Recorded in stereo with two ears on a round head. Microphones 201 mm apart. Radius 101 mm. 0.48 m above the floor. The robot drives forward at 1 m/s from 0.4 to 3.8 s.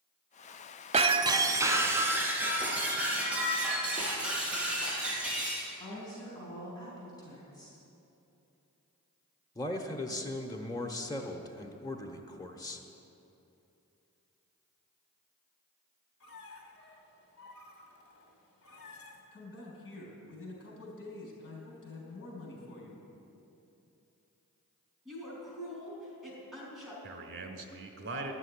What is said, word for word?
Life had assumed a more settled and orderly course. Come back here within a couple of days, and I hope to have more money for you. You are cruel and unjust. Harry Annesley glided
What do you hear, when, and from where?
0.9 s breaking glass: 30° right (ahead or behind), 0.6 m; by 5.7 s 5° right (ahead or behind), 3.5 m
5.8 s a woman speaking: 20° left (ahead or behind), 3.5 m
9.6 s a man speaking: 15° left (ahead or behind), 0.9 m
16.2 s a squeak: 65° left (ahead or behind), 2.5 m
19.3 s a man speaking: 55° left (ahead or behind), 4 m
25.1 s a woman speaking: centre (ahead or behind), 4.5 m
27.0 s a man speaking: 55° right (ahead or behind), 1.7 m